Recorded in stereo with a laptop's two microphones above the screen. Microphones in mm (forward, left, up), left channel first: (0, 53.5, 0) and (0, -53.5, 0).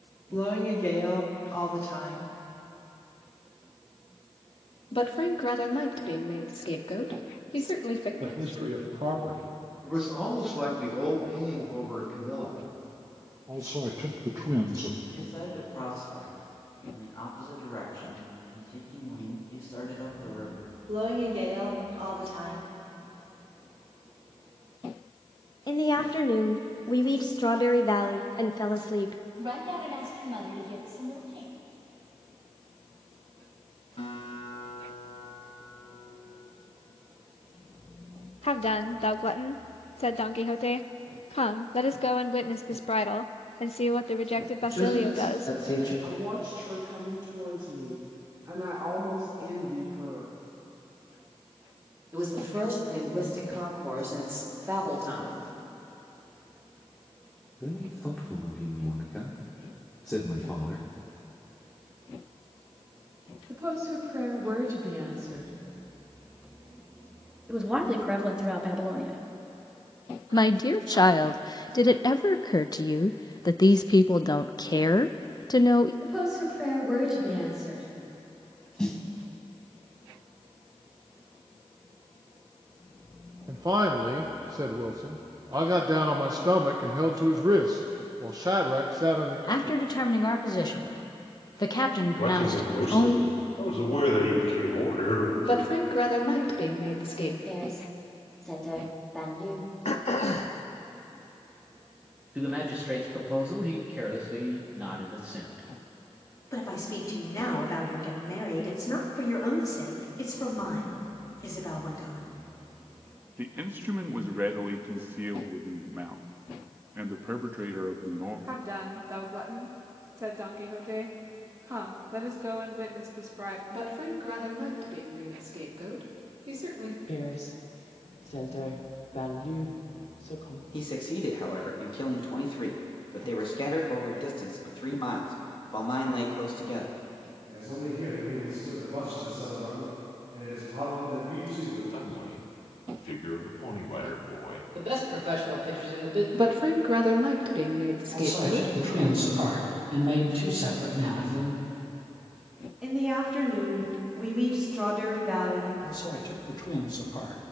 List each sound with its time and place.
0.3 s a woman speaking: 25° left (ahead or behind), 2.5 m
4.9 s a woman speaking: 55° left (ahead or behind), 1.7 m
8.2 s a man speaking: 70° right (ahead or behind), 2 m
9.8 s a man speaking: 5° right (ahead or behind), 2 m
13.5 s a man speaking: 30° right (ahead or behind), 1.3 m
15.1 s a man speaking: 30° left (ahead or behind), 5 m
20.9 s a woman speaking: 75° right (ahead or behind), 4 m
25.7 s a woman speaking: 40° left (ahead or behind), 0.8 m
29.4 s a woman speaking: 55° right (ahead or behind), 7 m
34.0 s a guitar: 80° left, 5.5 m
38.4 s a woman speaking: 70° left (ahead or behind), 0.5 m
44.6 s a man speaking: 45° left (ahead or behind), 5.5 m
46.0 s a woman speaking: 40° right (ahead or behind), 1.8 m
52.1 s a woman speaking: 25° right (ahead or behind), 3 m
57.6 s a man speaking: 5° left (ahead or behind), 2 m
63.5 s a woman speaking: 30° right (ahead or behind), 7 m
67.5 s a woman speaking: 10° right (ahead or behind), 2 m
70.3 s a woman speaking: 40° left (ahead or behind), 0.6 m
76.0 s a woman speaking: 5° right (ahead or behind), 4.5 m
78.8 s a snare drum: 5° left (ahead or behind), 2.5 m
83.5 s a man speaking: 35° right (ahead or behind), 0.8 m
89.5 s a man speaking: 40° left (ahead or behind), 1.1 m
92.2 s a man speaking: 80° left, 5 m
95.4 s a woman speaking: 60° left (ahead or behind), 2.5 m
97.5 s a woman speaking: 5° left (ahead or behind), 2 m
99.8 s throat clearing: 80° left, 1.0 m
102.3 s a man speaking: 15° right (ahead or behind), 2 m
106.5 s a woman speaking: 35° left (ahead or behind), 2 m
113.4 s a man speaking: 20° right (ahead or behind), 1.5 m
118.5 s a woman speaking: 30° right (ahead or behind), 1.5 m
123.7 s a woman speaking: 75° right (ahead or behind), 3 m
127.1 s a woman speaking: 85° left, 2.5 m
130.7 s a man speaking: 50° left (ahead or behind), 1.9 m
137.5 s a man speaking: 60° right (ahead or behind), 6.5 m
141.9 s a man speaking: 65° left (ahead or behind), 2.5 m
144.8 s a man speaking: 70° right (ahead or behind), 4 m
146.3 s a woman speaking: 50° right (ahead or behind), 1.7 m
148.1 s a man speaking: 65° right (ahead or behind), 6.5 m
152.8 s a woman speaking: 10° right (ahead or behind), 2 m
155.8 s a man speaking: 40° left (ahead or behind), 1.7 m